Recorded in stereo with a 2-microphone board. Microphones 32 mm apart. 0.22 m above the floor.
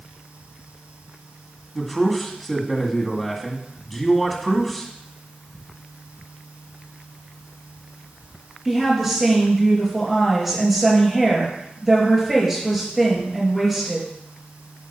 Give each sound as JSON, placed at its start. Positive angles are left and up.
{"t": 1.8, "sound": "a man speaking", "side_deg": 0, "distance_m": 1.9}
{"t": 8.7, "sound": "a woman speaking", "side_deg": -10, "distance_m": 4.0}